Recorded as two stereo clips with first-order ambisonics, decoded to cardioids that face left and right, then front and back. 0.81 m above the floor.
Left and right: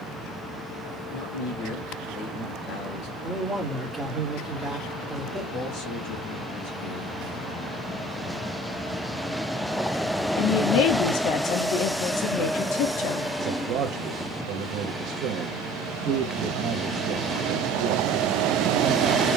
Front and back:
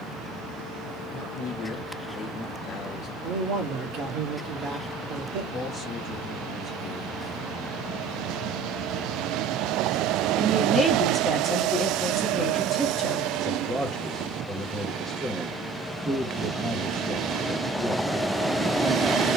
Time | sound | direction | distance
1.1 | a man speaking | 60° left | 3.5 m
3.2 | a man speaking | straight behind | 1.6 m
5.5 | a man speaking | 105° left | 3.5 m
10.4 | a woman speaking | 95° left | 1.2 m
13.4 | a man speaking | 110° right | 0.8 m